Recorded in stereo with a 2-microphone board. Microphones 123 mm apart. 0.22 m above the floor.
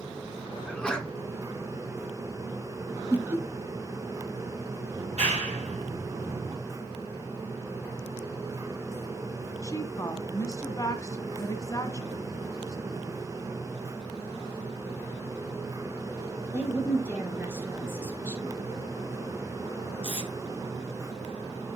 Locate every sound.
0.7 s a sneeze: 5° left (ahead or behind), 2 m
3.1 s laughter: 20° right (ahead or behind), 0.9 m
4.9 s a clap: 60° right (ahead or behind), 5 m
9.6 s a woman speaking: 30° left (ahead or behind), 1.8 m
16.5 s a woman speaking: 10° right (ahead or behind), 3 m
20.0 s tape being pulled: 50° left (ahead or behind), 1.9 m